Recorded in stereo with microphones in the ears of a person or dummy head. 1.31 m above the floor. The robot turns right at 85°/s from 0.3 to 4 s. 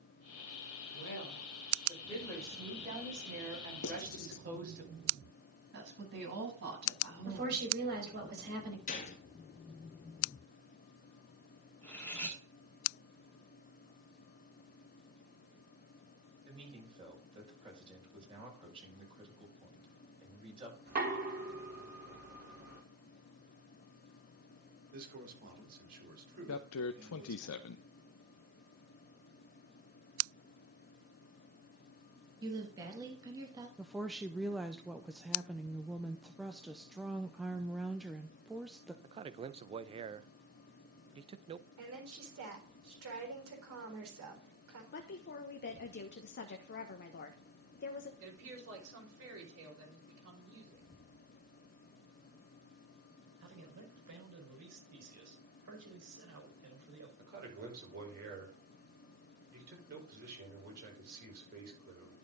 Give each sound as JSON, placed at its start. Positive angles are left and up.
{"t": 0.9, "sound": "a woman speaking", "azimuth_deg": 55, "distance_m": 6.0}
{"t": 3.8, "sound": "writing", "side_deg": 80, "distance_m": 1.3}
{"t": 5.7, "sound": "a woman speaking", "side_deg": -55, "distance_m": 8.5}
{"t": 7.2, "sound": "a woman speaking", "side_deg": -50, "distance_m": 5.5}
{"t": 8.9, "sound": "a gunshot", "side_deg": 40, "distance_m": 1.9}
{"t": 11.8, "sound": "cutlery clinking", "side_deg": 5, "distance_m": 2.0}
{"t": 16.4, "sound": "a man speaking", "side_deg": -25, "distance_m": 6.5}
{"t": 20.9, "sound": "knocking", "side_deg": -45, "distance_m": 3.5}
{"t": 24.9, "sound": "a man speaking", "side_deg": -45, "distance_m": 3.5}
{"t": 26.5, "sound": "a man speaking", "side_deg": 70, "distance_m": 0.6}
{"t": 32.4, "sound": "a woman speaking", "side_deg": -15, "distance_m": 2.0}
{"t": 33.8, "sound": "a woman speaking", "side_deg": -5, "distance_m": 0.7}
{"t": 39.0, "sound": "a man speaking", "side_deg": -30, "distance_m": 0.6}
{"t": 41.8, "sound": "a woman speaking", "side_deg": -75, "distance_m": 4.0}
{"t": 44.9, "sound": "a woman speaking", "side_deg": 50, "distance_m": 0.9}
{"t": 48.2, "sound": "a woman speaking", "side_deg": -65, "distance_m": 6.0}
{"t": 53.4, "sound": "a man speaking", "side_deg": -85, "distance_m": 5.0}
{"t": 57.2, "sound": "a man speaking", "side_deg": -50, "distance_m": 6.0}